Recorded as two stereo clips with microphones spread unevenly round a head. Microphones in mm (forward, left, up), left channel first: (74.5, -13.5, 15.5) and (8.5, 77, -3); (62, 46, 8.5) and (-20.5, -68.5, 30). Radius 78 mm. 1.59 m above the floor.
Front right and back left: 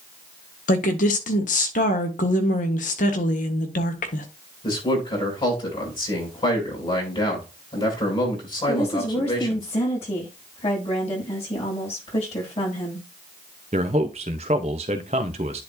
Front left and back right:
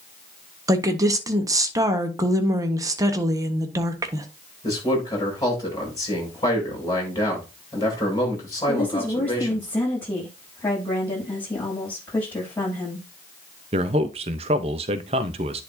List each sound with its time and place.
0.7 s a woman speaking: 60° right, 1.4 m
4.6 s a man speaking: 10° right, 7 m
8.7 s a woman speaking: 25° right, 7 m
13.7 s a man speaking: straight behind, 0.8 m